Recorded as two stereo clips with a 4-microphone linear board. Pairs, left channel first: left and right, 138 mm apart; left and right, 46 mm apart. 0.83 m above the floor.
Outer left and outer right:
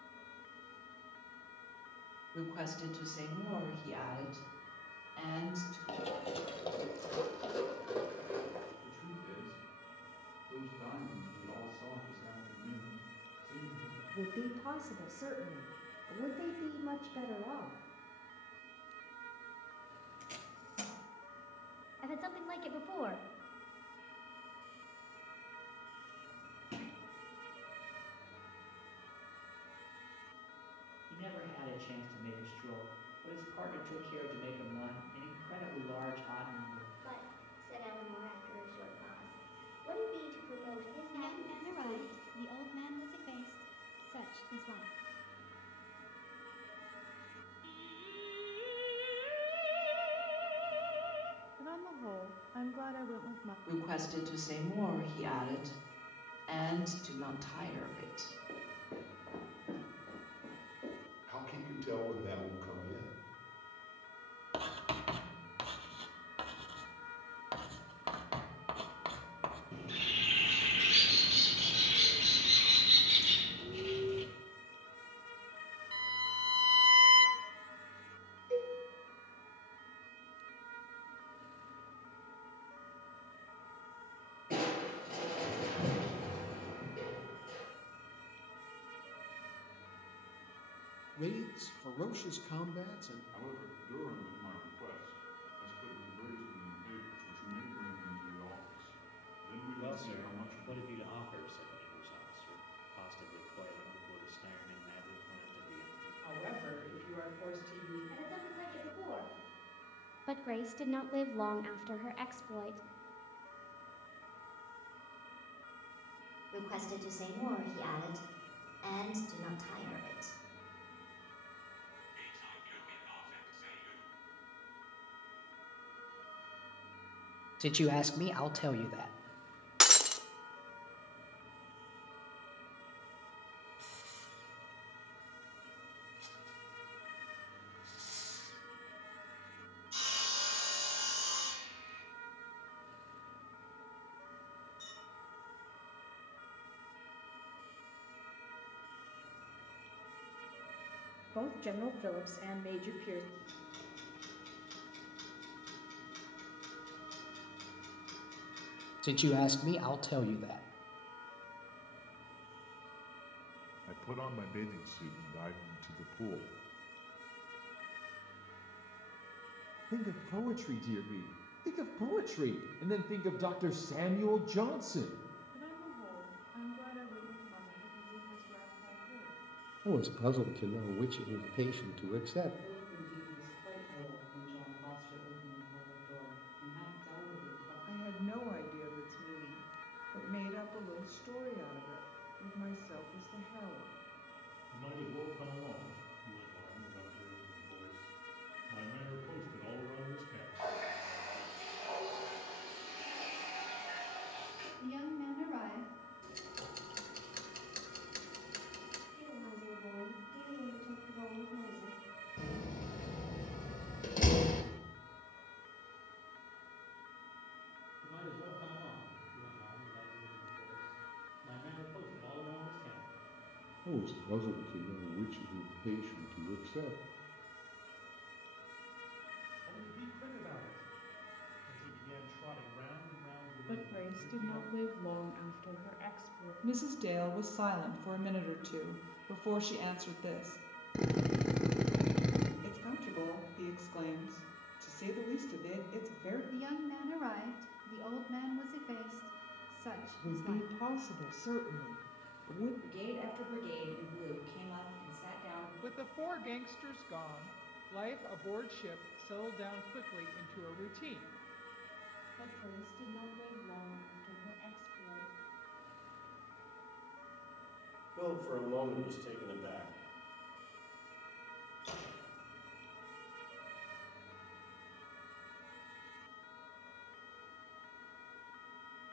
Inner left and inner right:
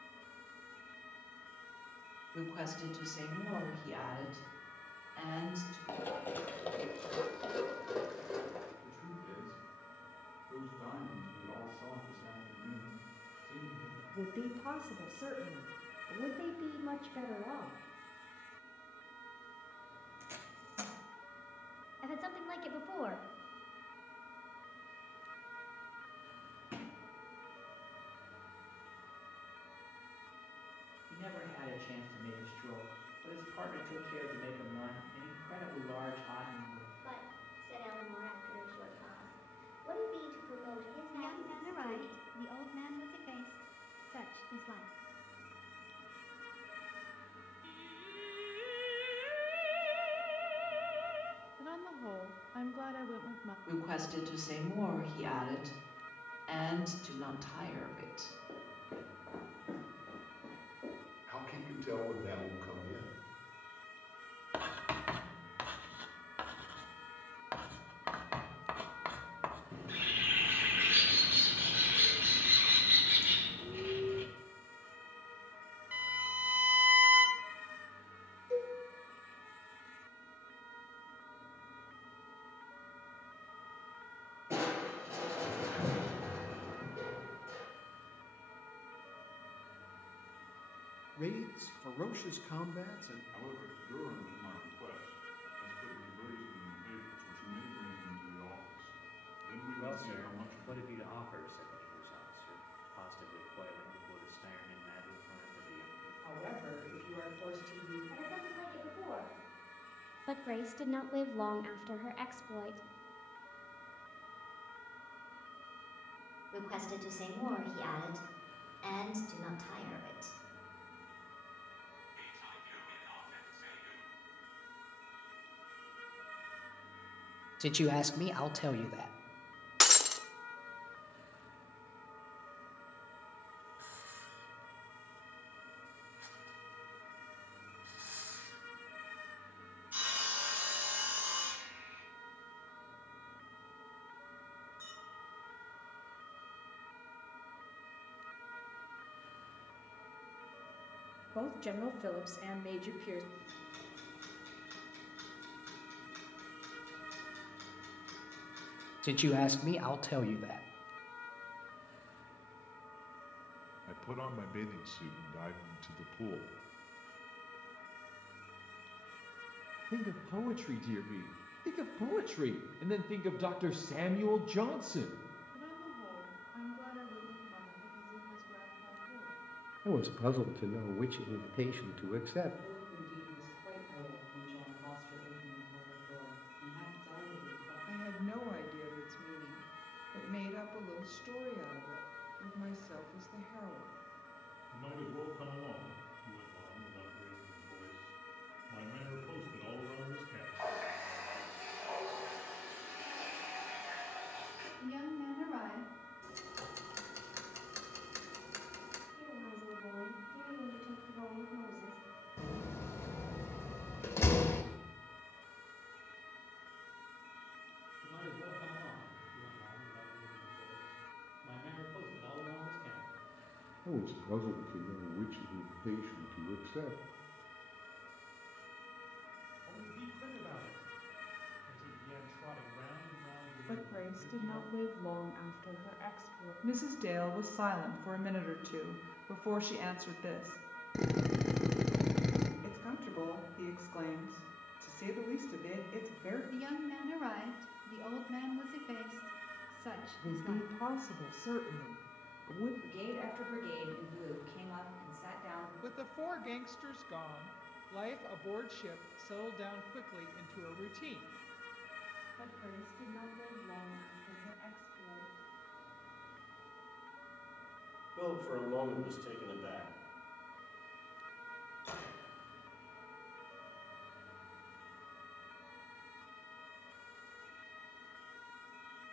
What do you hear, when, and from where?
2.3 s a woman speaking: 10° left (ahead or behind), 2.5 m; by 5.8 s 45° right (ahead or behind), 5 m
5.9 s running footsteps: 55° left (ahead or behind), 1.5 m; by 8.7 s 15° right (ahead or behind), 2.5 m
8.8 s a man speaking: 35° right (ahead or behind), 4 m
14.0 s a woman speaking: 20° right (ahead or behind), 1.0 m
20.2 s tape being pulled: 60° right (ahead or behind), 1.2 m
22.0 s a woman speaking: 5° left (ahead or behind), 1.1 m
26.7 s a thud: 50° right (ahead or behind), 1.8 m
31.1 s a man speaking: 60° right (ahead or behind), 2 m
37.0 s a woman speaking: 25° right (ahead or behind), 3 m
41.1 s a woman speaking: 40° left (ahead or behind), 0.9 m
47.6 s singing: 35° right (ahead or behind), 0.7 m
51.6 s a woman speaking: 20° right (ahead or behind), 0.5 m
53.7 s a woman speaking: 25° right (ahead or behind), 2.5 m
58.5 s footsteps: 20° right (ahead or behind), 3.5 m; by 61.0 s 35° right (ahead or behind), 5 m
61.3 s a man speaking: 50° right (ahead or behind), 2.5 m
64.5 s writing: 40° right (ahead or behind), 0.8 m
69.7 s a bird: 50° right (ahead or behind), 1.3 m
75.9 s a violin: 35° right (ahead or behind), 0.8 m
78.5 s a cowbell: 65° right (ahead or behind), 4 m
84.5 s crushing: 75° right (ahead or behind), 3.5 m
91.2 s a man speaking: 45° left (ahead or behind), 0.8 m
93.3 s a man speaking: 40° right (ahead or behind), 2.5 m
99.8 s a man speaking: 55° left (ahead or behind), 1.5 m
106.2 s a woman speaking: 10° right (ahead or behind), 3 m
108.1 s a woman speaking: 60° right (ahead or behind), 2.5 m
110.3 s a woman speaking: centre (ahead or behind), 0.7 m
116.5 s a woman speaking: 20° left (ahead or behind), 2.5 m
122.2 s whispering: 80° right, 2.5 m
127.6 s a man speaking: 5° left (ahead or behind), 0.6 m
129.8 s breaking glass: 5° right (ahead or behind), 0.5 m
133.8 s a hiss: 50° right (ahead or behind), 1.1 m
139.9 s sawing: 40° right (ahead or behind), 2 m
144.8 s a clink: 60° right (ahead or behind), 6 m
151.3 s a woman speaking: 15° right (ahead or behind), 1.1 m
153.3 s ticking: 60° right (ahead or behind), 4.5 m
159.0 s a man speaking: 35° left (ahead or behind), 0.5 m
163.9 s a man speaking: 15° left (ahead or behind), 0.6 m
169.9 s a man speaking: 25° right (ahead or behind), 0.6 m
175.5 s a woman speaking: 10° right (ahead or behind), 1.8 m
179.8 s a man speaking: 40° right (ahead or behind), 0.6 m
182.6 s a woman speaking: 10° right (ahead or behind), 3 m
187.8 s a woman speaking: 15° left (ahead or behind), 1.2 m
194.7 s a man speaking: 30° right (ahead or behind), 5 m
200.6 s a running tap: 45° right (ahead or behind), 4.5 m
204.8 s a woman speaking: 50° right (ahead or behind), 6 m
206.2 s ticking: 75° right (ahead or behind), 1.1 m
209.1 s a woman speaking: 35° right (ahead or behind), 5.5 m
212.4 s a door slam: 65° left (ahead or behind), 1.1 m
218.0 s a man speaking: 10° right (ahead or behind), 2 m
223.8 s a man speaking: 50° right (ahead or behind), 0.7 m
229.7 s a man speaking: 20° right (ahead or behind), 4.5 m
233.7 s a woman speaking: 70° left (ahead or behind), 1.0 m
236.6 s a woman speaking: 40° right (ahead or behind), 1.0 m
240.9 s a drill: 5° right (ahead or behind), 0.5 m
242.6 s a woman speaking: 45° left (ahead or behind), 1.6 m
246.5 s a woman speaking: 20° right (ahead or behind), 1.4 m
250.0 s a woman speaking: 50° left (ahead or behind), 0.8 m
252.8 s a woman speaking: 40° right (ahead or behind), 2.5 m
255.8 s a woman speaking: 10° left (ahead or behind), 0.6 m
262.4 s a woman speaking: 45° left (ahead or behind), 2 m
268.2 s a man speaking: 20° right (ahead or behind), 3 m
271.9 s a gunshot: 55° left (ahead or behind), 0.8 m